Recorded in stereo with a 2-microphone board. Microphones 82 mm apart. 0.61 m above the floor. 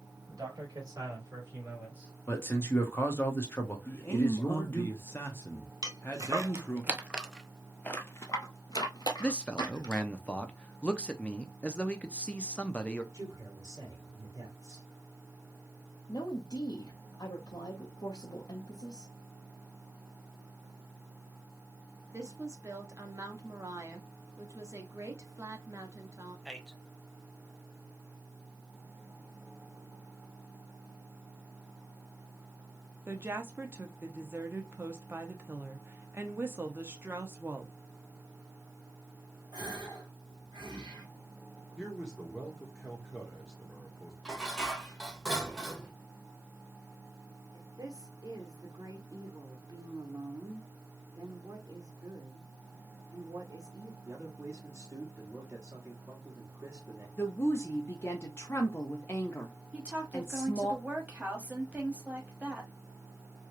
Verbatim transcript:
The doctor gets silent for a few moments. But since you have caused all this trouble, the it is your duty. The assassin had done through. This fellow, ran the thought, looks at me as though he could see somebody or... Jupiter was saying in the depths. No, indeed, I replied with forcible emphasis. This was built on Mount Moriah, which was a great flat mountaintop. Eight. So Jasper took the deserted post by the pillar and whistled a Strauss waltz. Here was the wealth of Calcutta, as the miracle. If this is the great evil of being alone, then what is good and what is evil? The other policeman stooped and looked at something crumpled and crisp in it. The woozy began to tremble with anger. He talked of going small... to the workhouse and things like that.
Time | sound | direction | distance
0.3 | a man speaking | 55° right (ahead or behind) | 3 m
2.3 | a man speaking | 30° left (ahead or behind) | 1.1 m
3.9 | a man speaking | 30° left (ahead or behind) | 0.8 m
5.8 | footsteps | 55° right (ahead or behind) | 1.0 m
9.2 | a man speaking | 15° left (ahead or behind) | 0.5 m
13.1 | a man speaking | 45° right (ahead or behind) | 2.5 m
16.1 | a woman speaking | 50° left (ahead or behind) | 1.1 m
22.1 | a woman speaking | 40° right (ahead or behind) | 1.1 m
26.4 | a man speaking | 5° left (ahead or behind) | 0.8 m
33.1 | a woman speaking | 25° right (ahead or behind) | 0.7 m
39.5 | a gasp | 65° right (ahead or behind) | 2 m
41.8 | a man speaking | 10° left (ahead or behind) | 1.1 m
44.2 | dishes clattering | 5° left (ahead or behind) | 1.4 m
47.5 | a woman speaking | 50° right (ahead or behind) | 1.1 m
54.0 | a man speaking | 30° right (ahead or behind) | 1.4 m
57.2 | a woman speaking | 30° left (ahead or behind) | 0.9 m
59.7 | a woman speaking | 20° right (ahead or behind) | 1.7 m